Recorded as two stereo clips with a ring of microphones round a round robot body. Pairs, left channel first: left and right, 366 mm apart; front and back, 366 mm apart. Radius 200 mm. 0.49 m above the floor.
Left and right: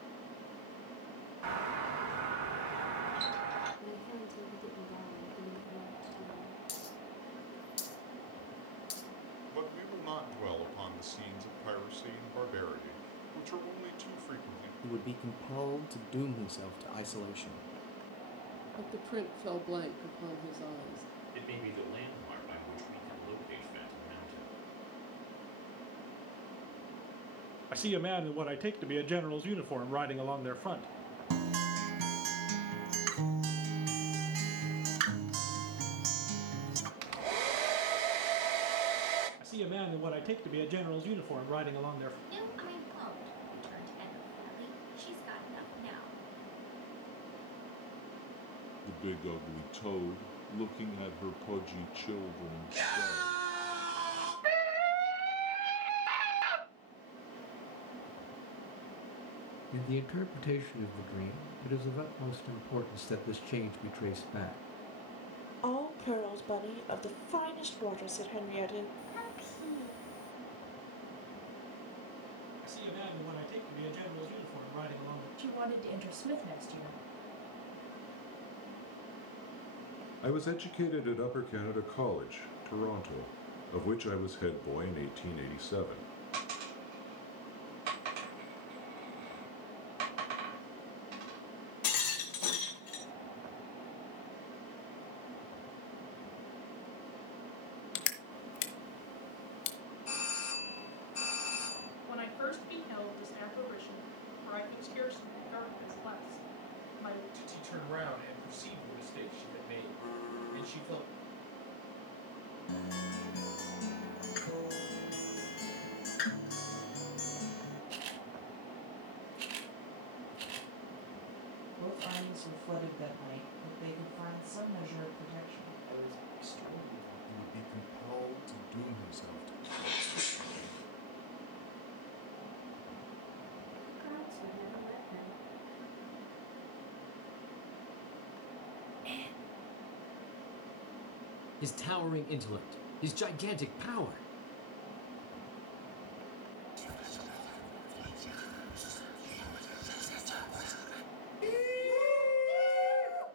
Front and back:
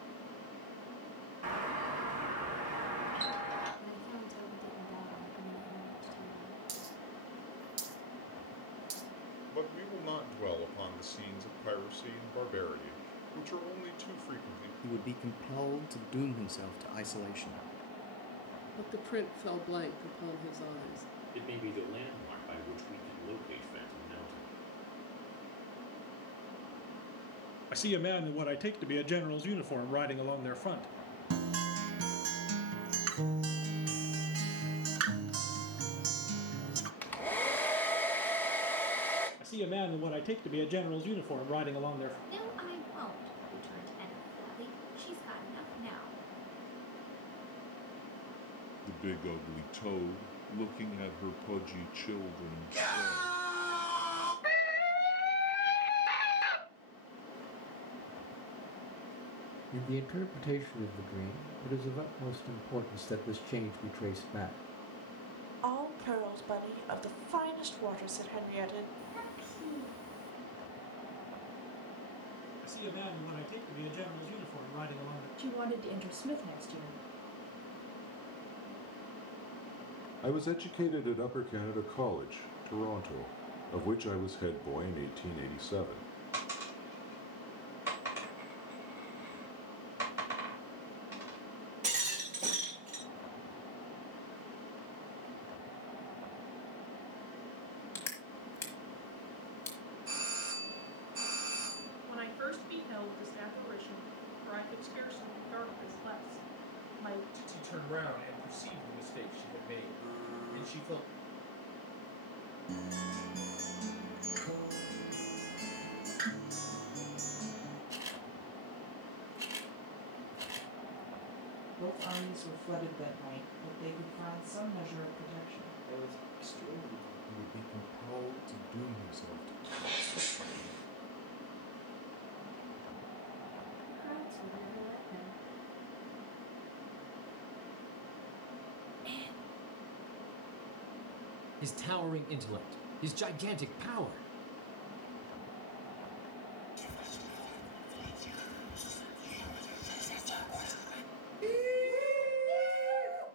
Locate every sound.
1.4 s a doorbell: 110° right, 7 m
3.8 s a woman speaking: 35° left, 1.5 m
6.7 s a dropped coin: 140° left, 3 m
9.5 s a man speaking: 65° right, 1.8 m
14.8 s a man speaking: 35° left, 0.7 m
18.8 s a woman speaking: 20° right, 1.2 m
21.3 s a man speaking: 110° right, 9.5 m
27.7 s a man speaking: 10° right, 1.0 m
31.3 s a guitar: 130° right, 1.2 m
37.0 s a hair dryer: 85° right, 1.6 m
39.4 s a man speaking: 65° right, 1.1 m
42.3 s a woman speaking: 85° right, 6.5 m
48.9 s a man speaking: 35° left, 0.7 m
52.7 s a scream: 85° right, 6.5 m
54.4 s a scream: 60° right, 1.5 m
59.7 s a man speaking: 75° left, 1.1 m
65.6 s a woman speaking: 160° left, 1.7 m
69.0 s a child speaking: 105° left, 3 m
72.6 s a man speaking: 80° right, 6 m
75.4 s a woman speaking: 105° right, 5 m
80.2 s a man speaking: 70° left, 1.1 m
86.3 s a dropped coin: 95° right, 7.5 m
91.8 s a rattle: 110° left, 2.5 m
98.0 s crushing: 85° left, 1.2 m
100.1 s a doorbell: 125° left, 2.5 m
102.1 s a woman speaking: 120° left, 3 m
107.3 s a man speaking: 100° right, 8.5 m
110.0 s typing on a keyboard: 115° left, 3 m
112.7 s a guitar: 110° left, 4 m
117.9 s a camera shutter: 100° right, 2 m
121.8 s a woman speaking: 105° right, 4.5 m
125.9 s a man speaking: 105° right, 9 m
127.3 s a man speaking: 80° left, 1.5 m
129.6 s a sneeze: 105° left, 2.5 m
133.9 s a woman speaking: 125° right, 6 m
139.1 s whispering: 125° right, 0.7 m
141.6 s a man speaking: 135° left, 1.2 m
146.8 s whispering: 65° right, 0.9 m
151.4 s a shout: 115° left, 2.5 m